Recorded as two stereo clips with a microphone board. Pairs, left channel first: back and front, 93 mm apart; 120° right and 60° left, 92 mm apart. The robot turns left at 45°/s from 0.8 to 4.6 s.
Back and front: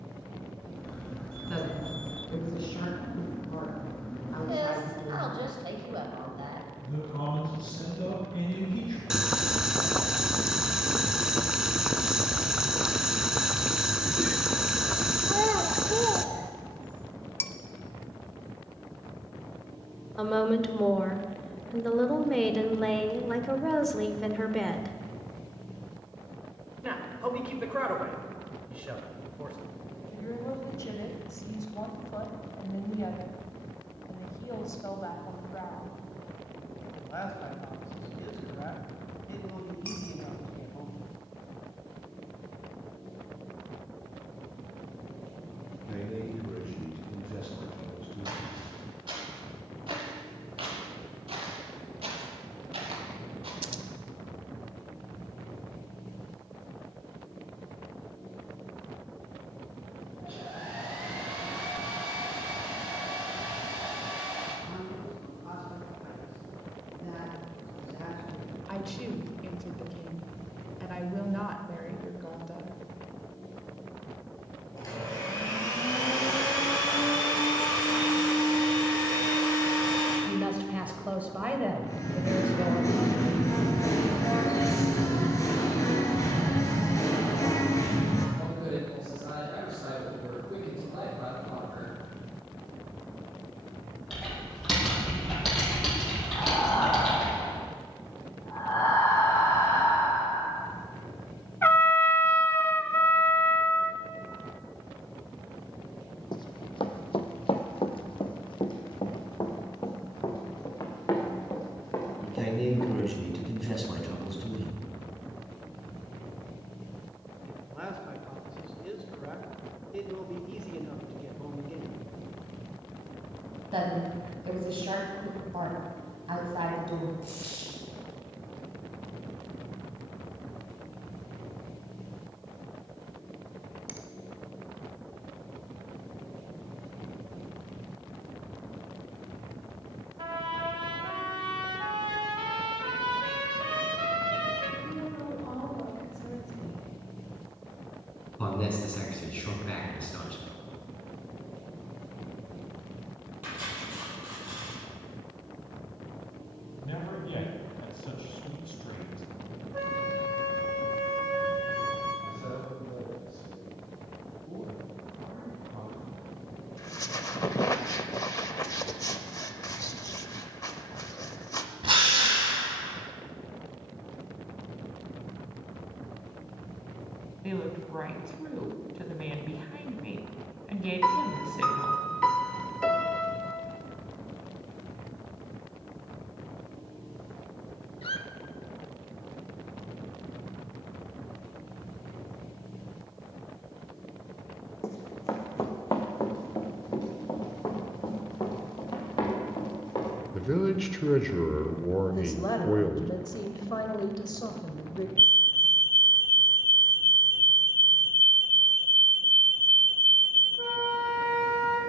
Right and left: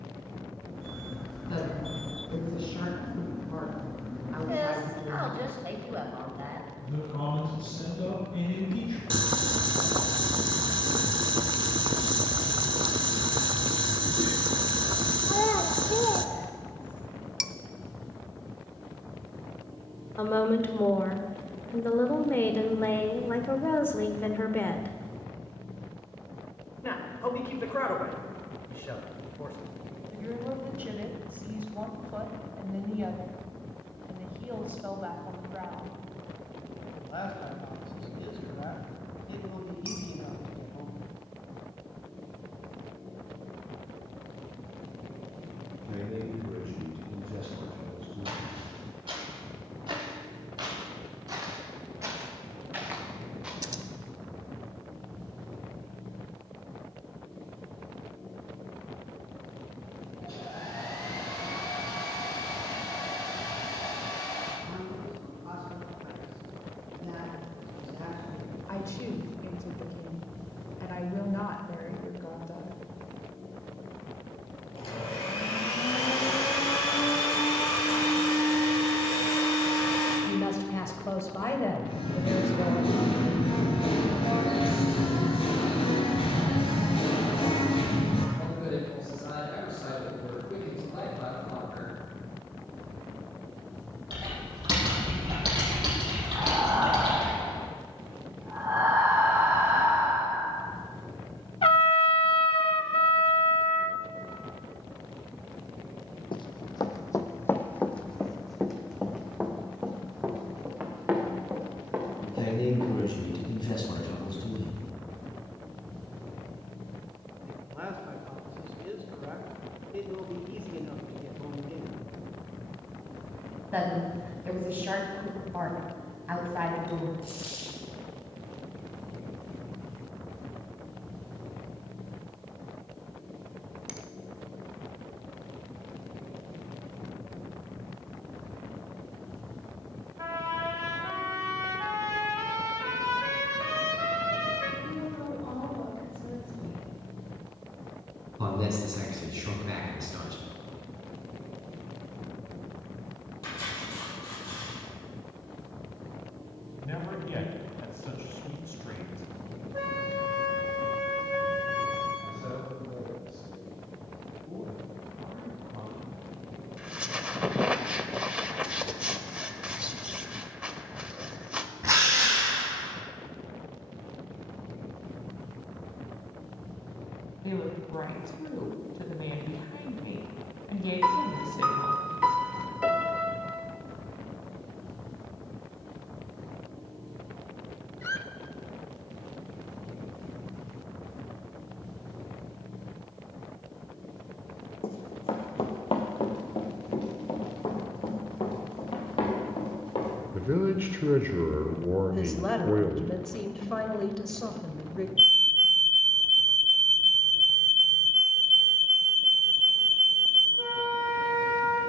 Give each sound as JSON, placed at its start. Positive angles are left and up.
{"t": 1.5, "sound": "a woman speaking", "azimuth_deg": -100, "distance_m": 3.5}
{"t": 4.4, "sound": "a woman speaking", "azimuth_deg": 5, "distance_m": 2.0}
{"t": 6.8, "sound": "a man speaking", "azimuth_deg": -140, "distance_m": 5.0}
{"t": 9.1, "sound": "boiling", "azimuth_deg": 80, "distance_m": 0.5}
{"t": 15.2, "sound": "a child speaking", "azimuth_deg": -60, "distance_m": 0.5}
{"t": 17.4, "sound": "dishes clattering", "azimuth_deg": 135, "distance_m": 0.5}
{"t": 20.2, "sound": "a woman speaking", "azimuth_deg": -95, "distance_m": 0.9}
{"t": 26.8, "sound": "a man speaking", "azimuth_deg": -70, "distance_m": 1.9}
{"t": 30.1, "sound": "a woman speaking", "azimuth_deg": 130, "distance_m": 1.9}
{"t": 36.8, "sound": "a man speaking", "azimuth_deg": -130, "distance_m": 2.5}
{"t": 39.9, "sound": "dishes clattering", "azimuth_deg": -110, "distance_m": 3.0}
{"t": 45.7, "sound": "a man speaking", "azimuth_deg": 75, "distance_m": 6.0}
{"t": 48.2, "sound": "footsteps", "azimuth_deg": 35, "distance_m": 7.5}
{"t": 53.6, "sound": "scissors", "azimuth_deg": 10, "distance_m": 0.8}
{"t": 60.2, "sound": "a hair dryer", "azimuth_deg": -75, "distance_m": 6.0}
{"t": 64.6, "sound": "a man speaking", "azimuth_deg": 65, "distance_m": 6.5}
{"t": 68.7, "sound": "a woman speaking", "azimuth_deg": -90, "distance_m": 1.6}
{"t": 74.8, "sound": "a blender", "azimuth_deg": -130, "distance_m": 6.5}
{"t": 80.3, "sound": "a woman speaking", "azimuth_deg": -70, "distance_m": 1.8}
{"t": 81.9, "sound": "singing", "azimuth_deg": -125, "distance_m": 2.0}
{"t": 88.4, "sound": "a man speaking", "azimuth_deg": -60, "distance_m": 5.5}
{"t": 94.1, "sound": "typing on a keyboard", "azimuth_deg": 90, "distance_m": 6.5}
{"t": 96.3, "sound": "breathing", "azimuth_deg": 120, "distance_m": 3.5}
{"t": 101.6, "sound": "a trumpet", "azimuth_deg": -115, "distance_m": 0.6}
{"t": 106.3, "sound": "running footsteps", "azimuth_deg": -145, "distance_m": 1.1}
{"t": 112.2, "sound": "a man speaking", "azimuth_deg": -90, "distance_m": 2.5}
{"t": 117.5, "sound": "a man speaking", "azimuth_deg": 60, "distance_m": 1.2}
{"t": 123.7, "sound": "a woman speaking", "azimuth_deg": -10, "distance_m": 3.0}
{"t": 127.2, "sound": "a dropped coin", "azimuth_deg": -115, "distance_m": 3.5}
{"t": 133.9, "sound": "a finger snap", "azimuth_deg": 0, "distance_m": 0.9}
{"t": 140.2, "sound": "a trumpet", "azimuth_deg": 10, "distance_m": 1.8}
{"t": 144.8, "sound": "a woman speaking", "azimuth_deg": -125, "distance_m": 6.5}
{"t": 148.4, "sound": "a man speaking", "azimuth_deg": 105, "distance_m": 3.5}
{"t": 153.4, "sound": "cutlery clinking", "azimuth_deg": -70, "distance_m": 6.5}
{"t": 156.8, "sound": "a man speaking", "azimuth_deg": 180, "distance_m": 2.0}
{"t": 159.7, "sound": "a flute", "azimuth_deg": 60, "distance_m": 7.5}
{"t": 162.2, "sound": "a man speaking", "azimuth_deg": 30, "distance_m": 2.5}
{"t": 166.8, "sound": "a squeak", "azimuth_deg": 135, "distance_m": 0.7}
{"t": 171.8, "sound": "a drill", "azimuth_deg": 5, "distance_m": 3.5}
{"t": 177.4, "sound": "a woman speaking", "azimuth_deg": -80, "distance_m": 2.0}
{"t": 181.0, "sound": "a piano", "azimuth_deg": 115, "distance_m": 0.7}
{"t": 188.0, "sound": "a squeak", "azimuth_deg": 180, "distance_m": 0.6}
{"t": 194.8, "sound": "running footsteps", "azimuth_deg": -120, "distance_m": 1.4}
{"t": 200.3, "sound": "a man speaking", "azimuth_deg": 90, "distance_m": 0.9}
{"t": 202.1, "sound": "a woman speaking", "azimuth_deg": 155, "distance_m": 1.3}
{"t": 205.2, "sound": "a fire alarm", "azimuth_deg": 135, "distance_m": 2.0}
{"t": 210.6, "sound": "a flute", "azimuth_deg": 65, "distance_m": 6.5}